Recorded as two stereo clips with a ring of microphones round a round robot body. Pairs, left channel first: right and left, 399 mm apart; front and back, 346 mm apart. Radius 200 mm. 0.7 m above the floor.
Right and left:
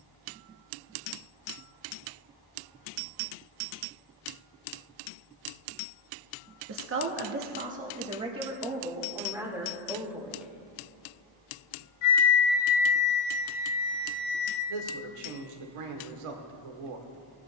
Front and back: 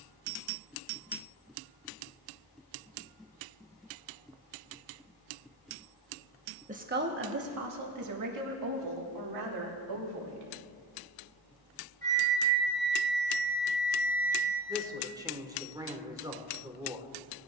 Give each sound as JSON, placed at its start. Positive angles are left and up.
{"t": 6.7, "sound": "a woman speaking", "azimuth_deg": 125, "distance_m": 1.2}
{"t": 12.0, "sound": "a flute", "azimuth_deg": -110, "distance_m": 3.5}
{"t": 14.7, "sound": "a man speaking", "azimuth_deg": 100, "distance_m": 1.7}